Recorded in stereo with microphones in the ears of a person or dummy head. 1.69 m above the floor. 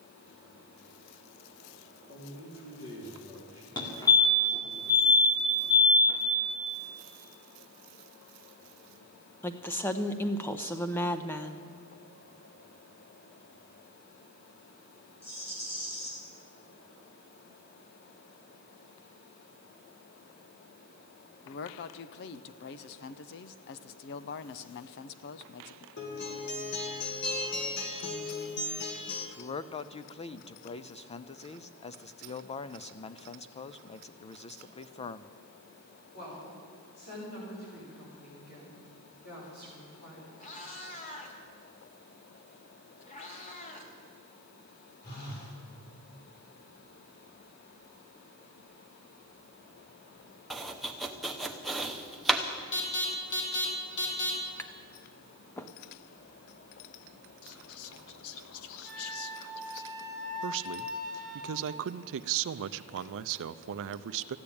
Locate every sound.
2.1 s a man speaking: 65° left (ahead or behind), 4 m
3.8 s a fire alarm: 20° left (ahead or behind), 1.9 m
9.4 s a woman speaking: 10° left (ahead or behind), 0.9 m
15.2 s a rattle: 25° left (ahead or behind), 1.9 m
21.4 s a man speaking: 60° left (ahead or behind), 0.8 m
26.0 s a guitar: 55° left (ahead or behind), 1.7 m
29.4 s a man speaking: 30° left (ahead or behind), 0.5 m
36.1 s a woman speaking: 50° left (ahead or behind), 7 m
40.4 s a cat meowing: 35° left (ahead or behind), 1.9 m
45.0 s a phone buzzing: 55° left (ahead or behind), 5 m
50.5 s chopping: centre (ahead or behind), 0.9 m
52.7 s an alarm: 70° left (ahead or behind), 3.5 m
54.6 s tapping: 10° left (ahead or behind), 0.7 m
57.4 s whispering: 80° left, 0.8 m
58.8 s a flute: 75° left (ahead or behind), 8.5 m
60.4 s a man speaking: 65° right (ahead or behind), 0.5 m